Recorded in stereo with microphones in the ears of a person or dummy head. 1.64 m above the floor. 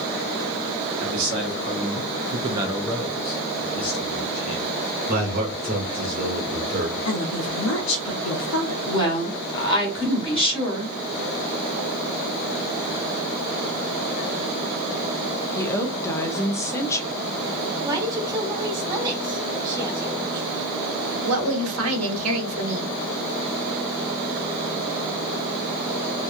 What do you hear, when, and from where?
1.0 s a man speaking: 65° right (ahead or behind), 1.2 m; by 4.7 s 65° left (ahead or behind), 1.1 m
5.1 s a man speaking: 45° right (ahead or behind), 1.0 m
7.0 s a woman speaking: 80° left, 0.7 m
8.8 s a woman speaking: 25° left (ahead or behind), 1.5 m
15.6 s a woman speaking: 15° left (ahead or behind), 0.5 m
17.8 s a woman speaking: 15° right (ahead or behind), 0.6 m
21.2 s a woman speaking: 85° right, 1.0 m